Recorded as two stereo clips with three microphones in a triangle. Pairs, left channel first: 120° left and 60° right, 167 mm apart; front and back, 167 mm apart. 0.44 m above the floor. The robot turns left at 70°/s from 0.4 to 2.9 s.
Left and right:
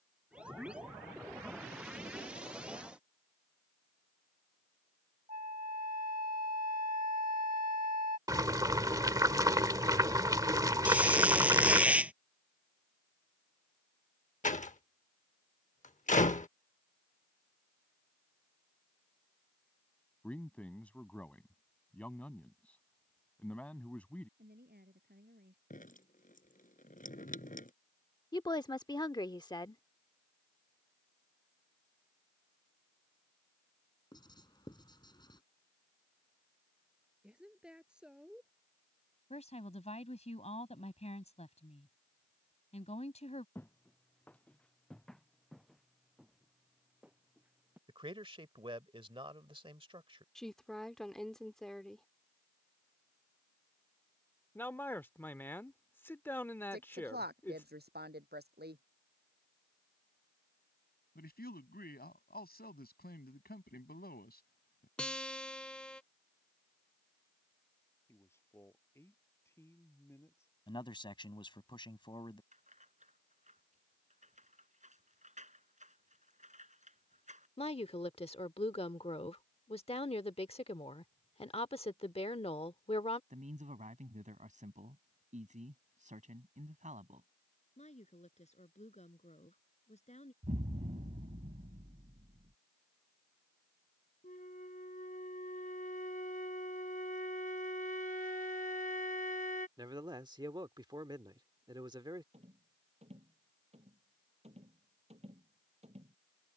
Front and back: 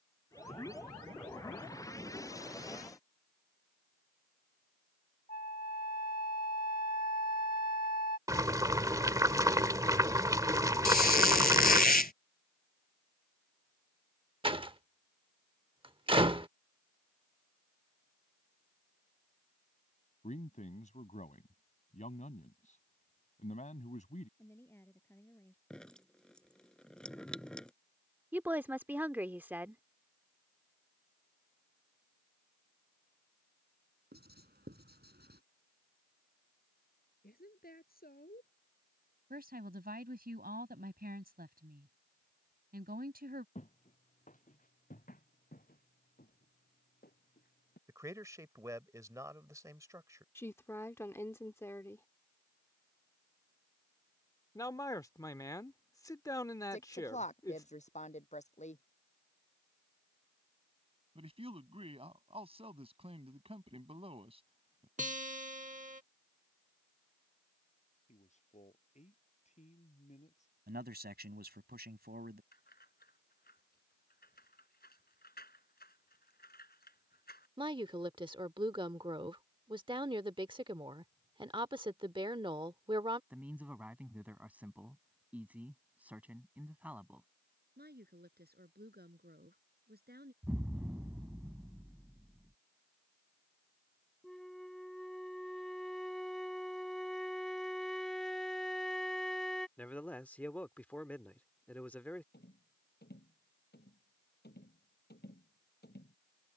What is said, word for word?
Green things were growing, young onions, and the man who was weeding. And then he added a cunning arrangement. You boys must be hungry, he said. Isn't that so? First, I will divide with you all that my parents left me. And going to her... The crater-shaped web is not of the same structure. She thrived on insincerity. Now, Myrth, my man, sit down in that Six chair. Six o'clock, Bibbs it's... responded briskly. But if you'll agree, I'll, I'll sell this claim to the company below us. It was full eighteen minutes. Another section was for pushing forward the... My eucalyptus or blue gum grove was down near the big sycamore and opposite the bare knoll where Rom... The means of arriving thither are simple, easy, certain, infallible. My eucalyptus or blue gum grove was down... Nevertheless, he awoke before midnight, and it was a very...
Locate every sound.
5.3 s a flute: 25° right
8.3 s boiling: 120° right
10.8 s a squeak: 20° left
14.4 s a door slam: 130° left
20.2 s a man speaking: 40° left
24.4 s a woman speaking: 75° right
25.7 s dripping: 85° left
28.3 s a woman speaking: 115° left
34.1 s writing: 175° right
37.2 s a woman speaking: 25° left
39.3 s a woman speaking: 165° left
43.5 s footsteps: 45° left; by 47.8 s 20° left
47.9 s a man speaking: 115° right
50.4 s a woman speaking: 40° left
54.5 s a man speaking: 55° left
56.7 s a woman speaking: 45° right
61.1 s a man speaking: 125° left
65.0 s a guitar: 155° right
68.1 s a man speaking: 45° left
70.7 s a man speaking: straight behind
72.5 s keys jangling: 20° right
77.6 s a woman speaking: 140° left
83.3 s a man speaking: 100° right
87.8 s a woman speaking: 165° left
90.4 s an explosion: 105° right
94.2 s a flute: 90° left
99.8 s a man speaking: 70° right
102.3 s a rattle: 10° right